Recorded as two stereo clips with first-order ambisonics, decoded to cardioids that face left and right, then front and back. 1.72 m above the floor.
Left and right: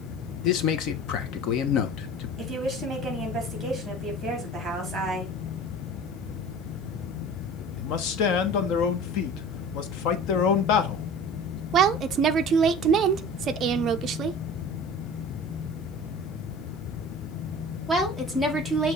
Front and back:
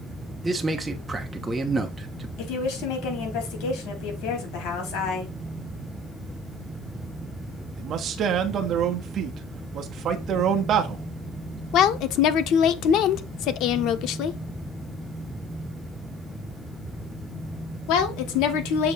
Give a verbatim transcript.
This makes it practically a note. To if you wish to make any investigation of the affairs of the house, I... They must stand on their own feet, must fight their own battle. Well, it's never too late to mend, said Anne roguishly. Well, it's never too late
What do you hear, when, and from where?
0.4 s a man speaking: 105° left, 1.0 m
2.4 s a woman speaking: 15° right, 3.5 m
7.8 s a man speaking: 125° left, 1.1 m
11.7 s a woman speaking: 35° right, 0.6 m
17.9 s a woman speaking: 5° left, 1.4 m